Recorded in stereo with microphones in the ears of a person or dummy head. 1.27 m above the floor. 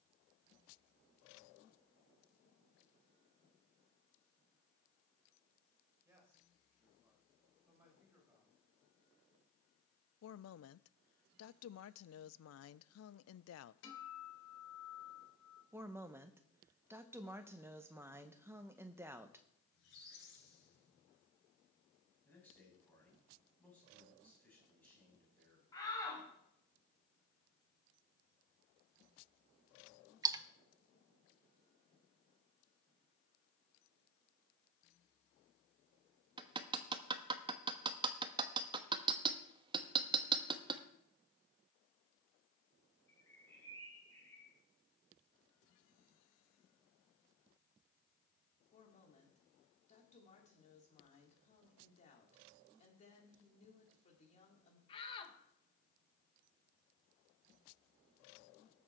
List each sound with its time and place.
6.0 s a man speaking: 20° right (ahead or behind), 5 m; by 8.6 s 10° right (ahead or behind), 6 m
10.2 s a woman speaking: 75° left (ahead or behind), 0.5 m
13.8 s a guitar: 75° left (ahead or behind), 2.5 m
15.7 s a woman speaking: 15° right (ahead or behind), 1.0 m
19.7 s a squeak: 60° left (ahead or behind), 2.5 m
22.2 s a man speaking: 5° left (ahead or behind), 7.5 m
25.7 s a shout: 15° left (ahead or behind), 9 m
30.2 s a splash: 20° right (ahead or behind), 0.8 m
36.4 s hammering: 25° right (ahead or behind), 1.0 m
43.1 s a bird: 10° left (ahead or behind), 7.5 m
48.7 s a woman speaking: 35° left (ahead or behind), 2.5 m
54.9 s a shout: 30° left (ahead or behind), 1.6 m